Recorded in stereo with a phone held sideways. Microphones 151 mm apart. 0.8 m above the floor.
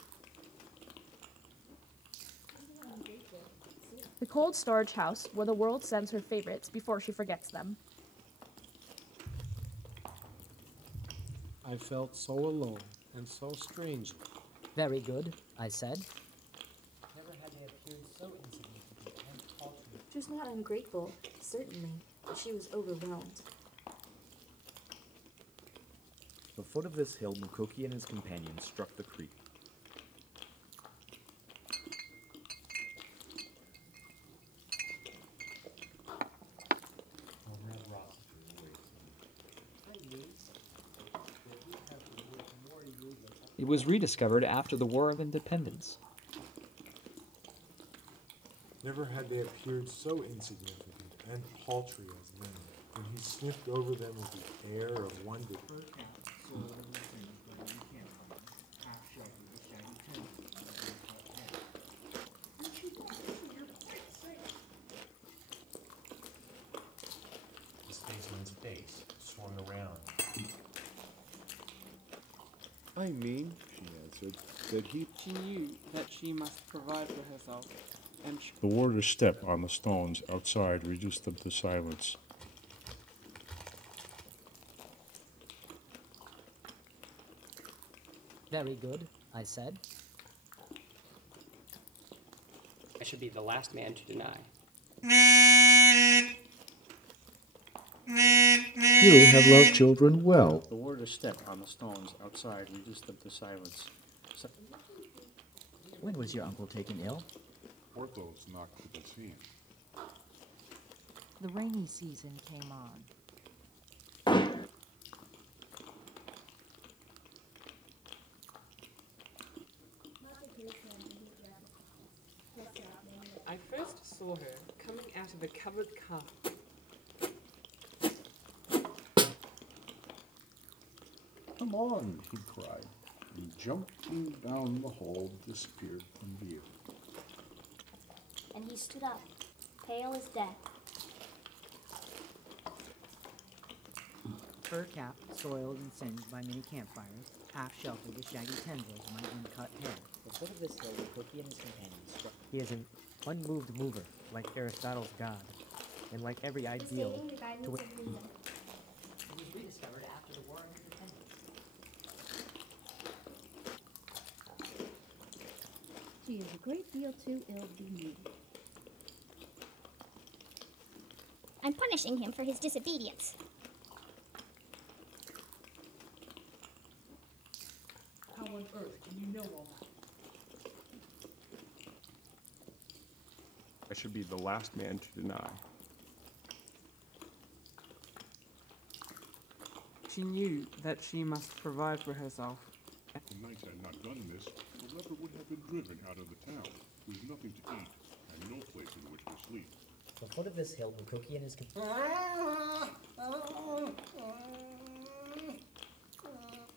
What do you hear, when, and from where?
2.5 s a woman speaking: 35° left (ahead or behind), 10 m
4.2 s a woman speaking: 20° left (ahead or behind), 0.6 m
9.3 s an explosion: 25° left (ahead or behind), 2.5 m
11.6 s a man speaking: 40° right (ahead or behind), 1.0 m
14.8 s a man speaking: 25° left (ahead or behind), 0.5 m
17.1 s a man speaking: 30° right (ahead or behind), 4.5 m
20.1 s a woman speaking: 20° left (ahead or behind), 2 m
26.6 s a man speaking: 15° right (ahead or behind), 1.2 m
31.7 s a clink: 75° right (ahead or behind), 0.8 m
37.5 s a man speaking: 75° left (ahead or behind), 5 m
39.9 s a man speaking: 55° left (ahead or behind), 6 m
43.6 s a man speaking: 45° left (ahead or behind), 0.6 m
48.8 s a man speaking: 35° right (ahead or behind), 2.5 m
55.7 s a man speaking: 85° left, 5.5 m
62.6 s a woman speaking: 80° left, 5.5 m
67.9 s a man speaking: 20° right (ahead or behind), 5 m
70.2 s cutlery clinking: 15° left (ahead or behind), 1.2 m
73.0 s a man speaking: 55° right (ahead or behind), 0.7 m
75.2 s a woman speaking: 40° right (ahead or behind), 1.0 m
78.6 s a man speaking: 55° left (ahead or behind), 0.8 m
82.4 s a crack: 5° left (ahead or behind), 2.5 m
88.5 s a man speaking: 25° right (ahead or behind), 0.7 m
93.0 s a man speaking: 55° right (ahead or behind), 2 m
95.0 s a car horn: 20° right (ahead or behind), 2.5 m
99.0 s a man speaking: 25° left (ahead or behind), 1.0 m
100.7 s a man speaking: 30° left (ahead or behind), 1.6 m
104.6 s a man speaking: 30° left (ahead or behind), 8.5 m
106.0 s a man speaking: 25° left (ahead or behind), 1.0 m
108.0 s a man speaking: 60° right (ahead or behind), 1.6 m
111.4 s a woman speaking: 25° right (ahead or behind), 0.6 m
114.3 s hammering: 30° left (ahead or behind), 0.7 m
120.2 s a woman speaking: 45° left (ahead or behind), 9.5 m
123.5 s a woman speaking: 70° left (ahead or behind), 2.5 m
126.4 s a whoosh: 35° left (ahead or behind), 1.2 m
129.2 s a snare drum: 35° right (ahead or behind), 0.7 m
131.6 s a man speaking: 50° left (ahead or behind), 1.8 m
138.5 s a woman speaking: 35° left (ahead or behind), 2.5 m
144.6 s a man speaking: centre (ahead or behind), 0.9 m
150.2 s a man speaking: 50° right (ahead or behind), 1.6 m
152.5 s a man speaking: 20° left (ahead or behind), 0.7 m
156.8 s a woman speaking: 15° left (ahead or behind), 6 m
159.3 s a man speaking: 40° left (ahead or behind), 7 m
166.2 s a woman speaking: 60° right (ahead or behind), 1.1 m
171.6 s a woman speaking: 45° right (ahead or behind), 0.8 m
178.3 s a woman speaking: 20° left (ahead or behind), 9.5 m
183.9 s a man speaking: 25° left (ahead or behind), 0.7 m
190.1 s a woman speaking: 20° left (ahead or behind), 1.0 m
193.3 s a man speaking: 50° right (ahead or behind), 1.7 m
200.2 s a man speaking: 75° left (ahead or behind), 3.5 m
201.8 s crying: 40° right (ahead or behind), 1.9 m